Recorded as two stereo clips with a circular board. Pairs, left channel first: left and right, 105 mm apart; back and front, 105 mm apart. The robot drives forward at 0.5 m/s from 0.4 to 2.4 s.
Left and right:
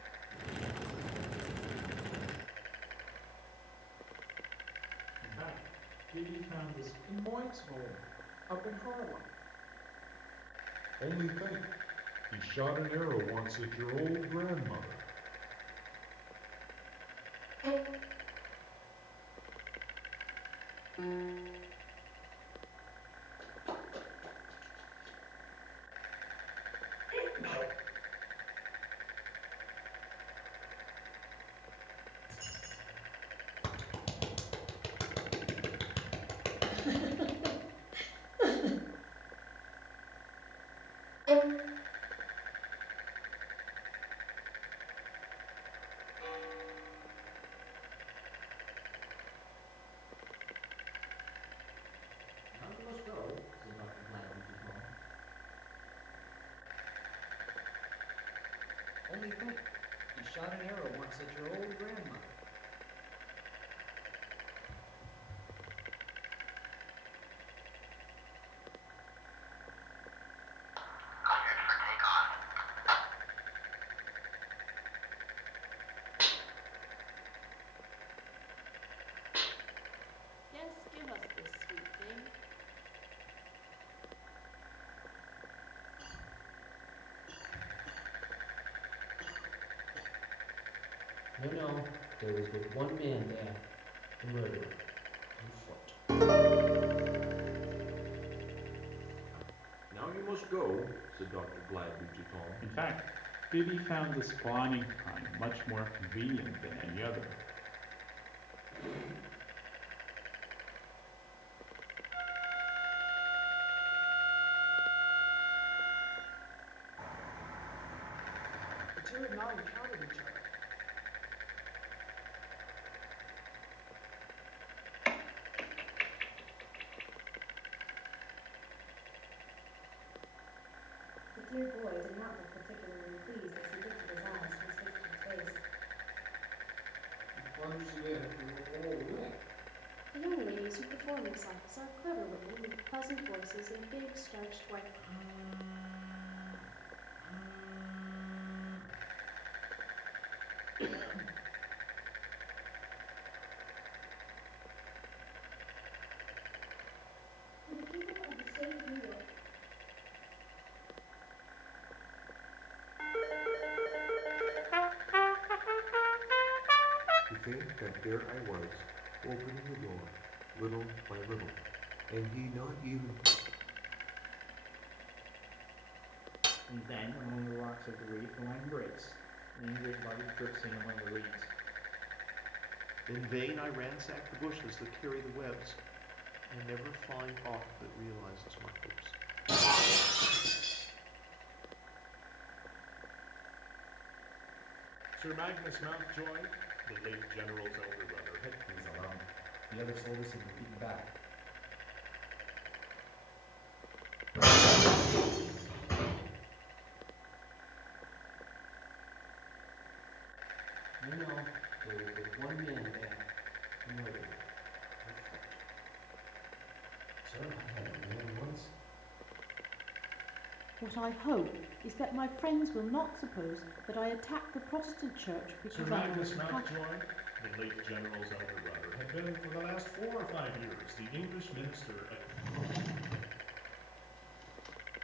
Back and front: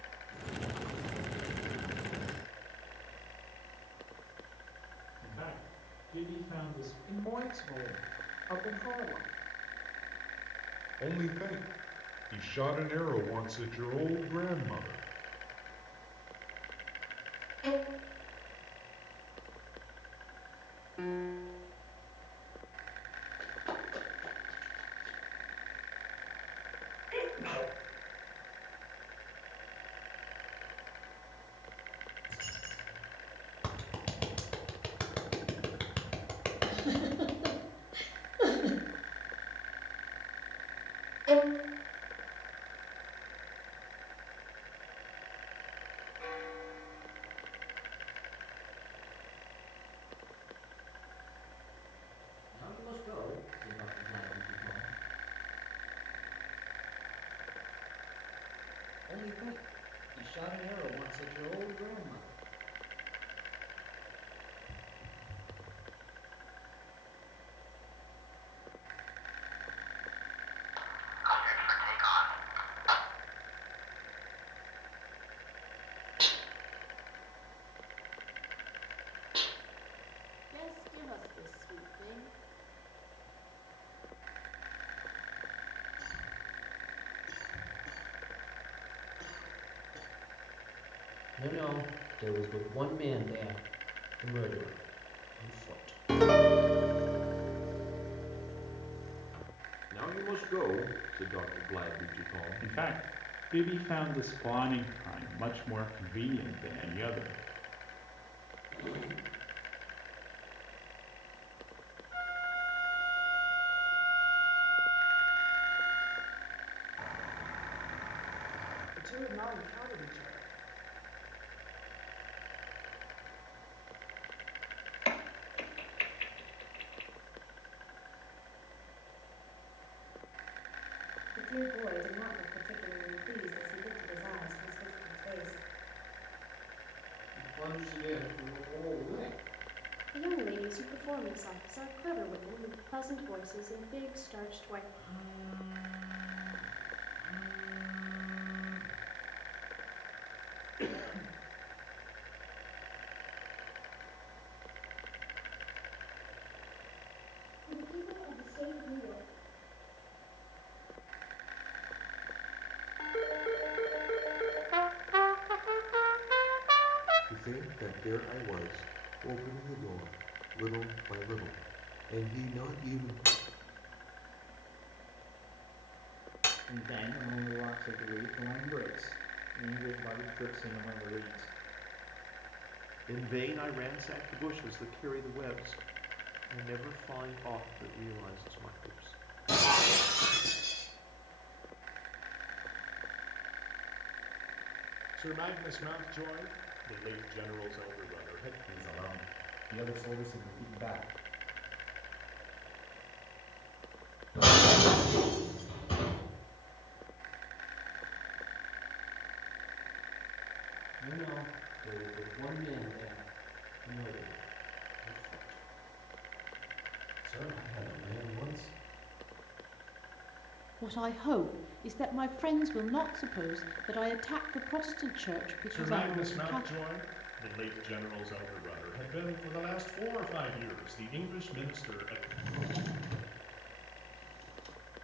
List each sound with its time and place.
5.2 s a man speaking: 135° right, 5.5 m
7.1 s a woman speaking: 130° right, 1.7 m
11.0 s a man speaking: 85° right, 1.5 m
17.6 s a violin: 95° right, 1.4 m
21.0 s a piano: 75° left, 0.7 m
23.4 s running footsteps: 85° right, 5 m; by 25.2 s 105° right, 5.5 m
27.1 s a sneeze: 85° right, 5 m
32.3 s a dropped coin: 145° right, 4.5 m
33.6 s a clap: 105° left, 1.3 m
36.6 s a giggle: 40° right, 1.6 m
41.3 s a violin: 45° right, 0.9 m
46.2 s a bell: 100° left, 1.7 m
52.5 s a man speaking: 145° right, 5 m
59.1 s a man speaking: straight ahead, 1.5 m
64.7 s footsteps: 5° right, 1.6 m; by 65.9 s 30° left, 2.5 m
70.8 s a man speaking: 40° right, 1.8 m
76.2 s dishes clattering: 20° right, 1.1 m
80.5 s a woman speaking: straight ahead, 1.2 m
86.0 s a cough: 15° right, 1.5 m
91.4 s a woman speaking: 95° left, 1.7 m
96.1 s a piano: 95° right, 0.6 m
99.9 s a man speaking: 130° right, 1.3 m
102.6 s a man speaking: 135° left, 1.1 m
108.7 s a drawer: 175° right, 2.5 m
112.1 s a flute: 125° right, 5 m
117.0 s a bird: 85° right, 2.0 m
119.0 s a woman speaking: 10° left, 1.4 m
125.0 s a crack: 175° left, 1.0 m
131.4 s a woman speaking: 60° right, 2.5 m
137.3 s a man speaking: 90° right, 4 m
140.1 s a woman speaking: 75° right, 1.5 m
144.9 s a phone buzzing: 140° right, 4.5 m
150.8 s a cough: 120° right, 1.9 m
157.7 s a woman speaking: 135° right, 2.5 m
163.0 s a phone ringing: straight behind, 1.1 m
164.7 s a trumpet: 30° left, 0.5 m
167.3 s a man speaking: 155° right, 1.2 m
173.2 s hammering: 120° right, 0.6 m
176.7 s a man speaking: 40° left, 1.0 m
183.1 s a man speaking: 30° right, 0.9 m
189.5 s breaking glass: 120° right, 5 m
195.2 s a man speaking: 25° right, 1.0 m
198.7 s a man speaking: 110° left, 2 m
204.3 s breaking glass: 150° left, 3.5 m
211.0 s a woman speaking: 165° right, 3 m
217.2 s a man speaking: 70° right, 3.5 m
220.8 s a woman speaking: 95° left, 0.7 m
225.7 s a man speaking: 95° left, 3 m
232.3 s a drawer: 10° left, 1.0 m